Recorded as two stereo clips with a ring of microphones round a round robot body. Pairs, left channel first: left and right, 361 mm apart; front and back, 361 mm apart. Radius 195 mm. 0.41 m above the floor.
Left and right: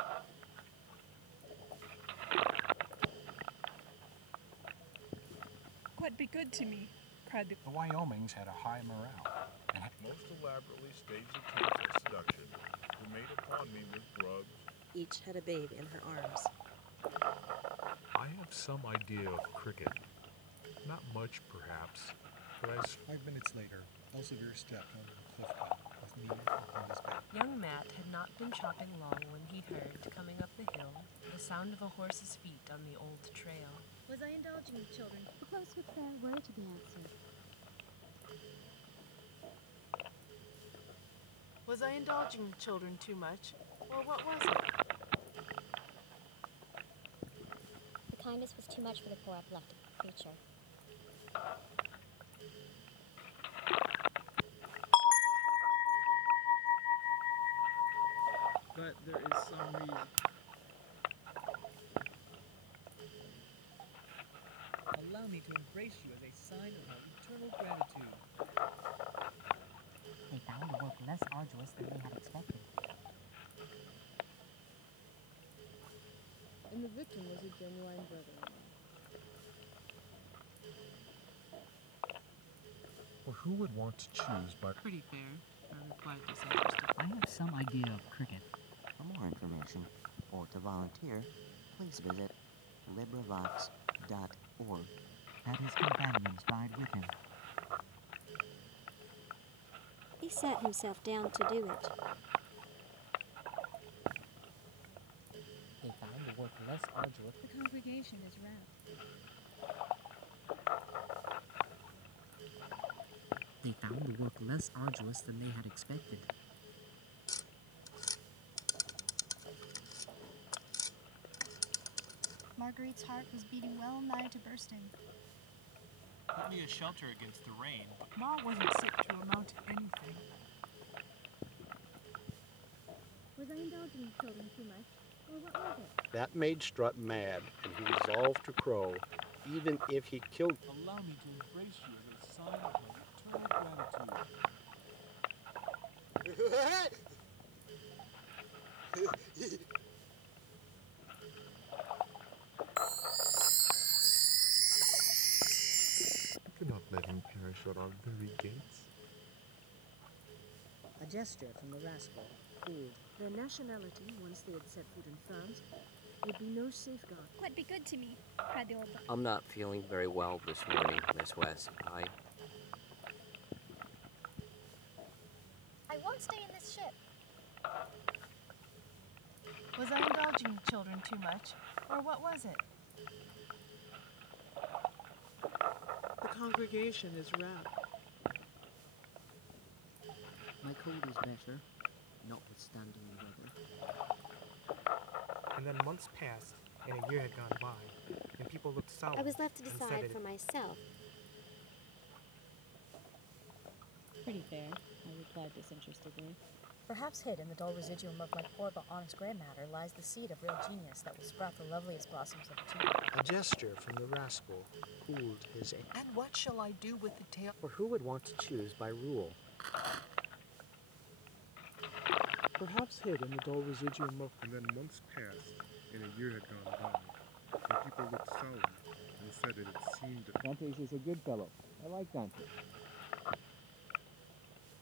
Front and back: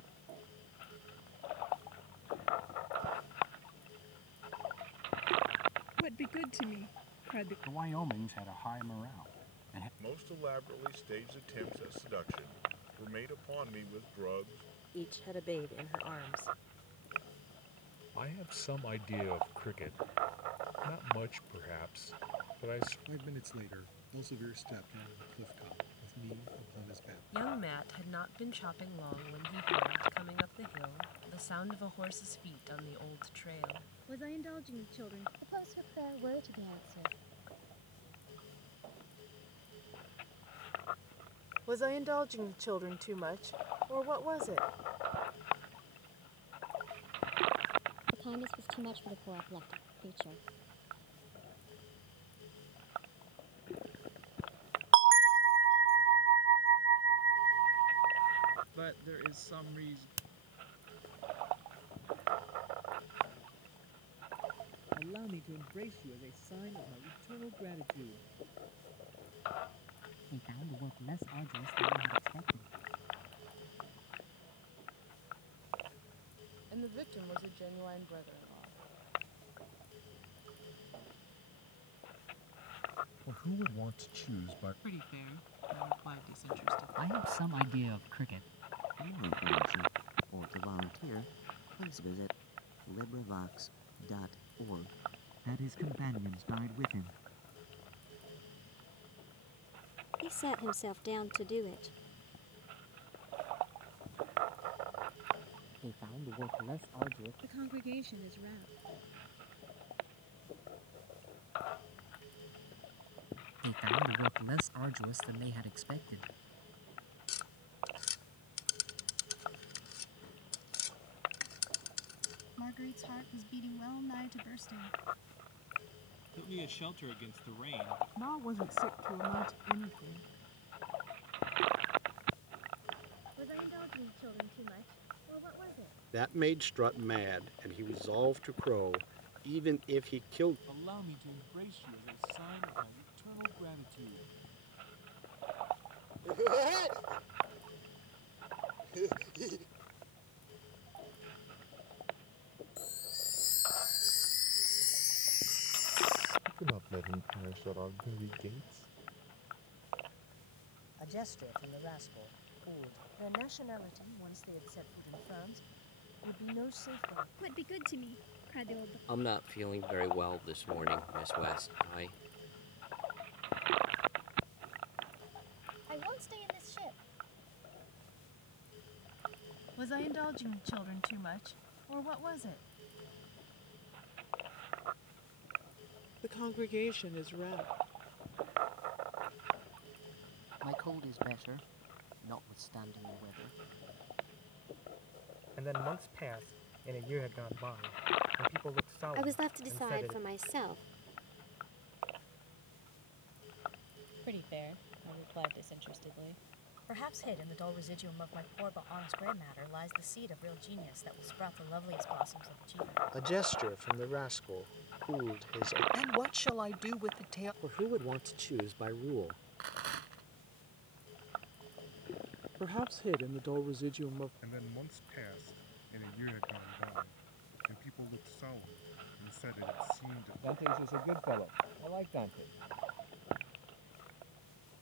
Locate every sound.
6.0 s a woman speaking: 70° right
7.7 s a man speaking: 85° right
10.0 s a man speaking: 135° left
14.9 s a woman speaking: 80° right
18.2 s a man speaking: 60° left
23.1 s a man speaking: 125° right
27.3 s a woman speaking: 50° left
34.1 s a woman speaking: 90° right
35.4 s a woman speaking: 145° right
41.7 s a woman speaking: 100° left
48.1 s a woman speaking: 100° right
54.9 s a bell: 125° left
58.8 s a woman speaking: 155° left
60.2 s a finger snap: 100° right
65.0 s a man speaking: 95° right
70.3 s a man speaking: 65° right
76.7 s a woman speaking: 160° left
83.3 s a man speaking: 55° right
84.8 s a woman speaking: 45° right
87.0 s a man speaking: 145° left
89.0 s a man speaking: 60° right
95.5 s a man speaking: 120° right
100.2 s a woman speaking: 45° right
105.8 s a man speaking: 95° right
107.4 s a woman speaking: 135° left
113.6 s a man speaking: 140° right
117.3 s tapping: 15° left
122.6 s a woman speaking: 60° right
126.4 s a man speaking: 75° right
128.2 s a woman speaking: 80° right
133.4 s a woman speaking: 175° right
136.1 s a man speaking: straight behind
140.7 s a man speaking: 135° right
146.2 s laughter: 125° right
152.8 s a chime: 60° right
156.5 s a man speaking: 110° right
161.0 s a man speaking: 30° right
163.2 s a woman speaking: 35° right
167.4 s a woman speaking: 65° right
169.1 s a man speaking: 20° left
175.9 s a woman speaking: 110° right
179.8 s a woman speaking: 55° right
186.2 s a woman speaking: 55° left
190.6 s a man speaking: 150° left
195.6 s a man speaking: 95° right
199.2 s a woman speaking: 135° left
204.3 s a woman speaking: 165° right
206.9 s a woman speaking: 10° left
213.1 s a man speaking: 85° left
215.9 s a woman speaking: 90° left
217.6 s a man speaking: 165° right
219.6 s a rattle: 150° right
222.6 s a woman speaking: 130° left
224.4 s a man speaking: 35° right
230.4 s a man speaking: 175° right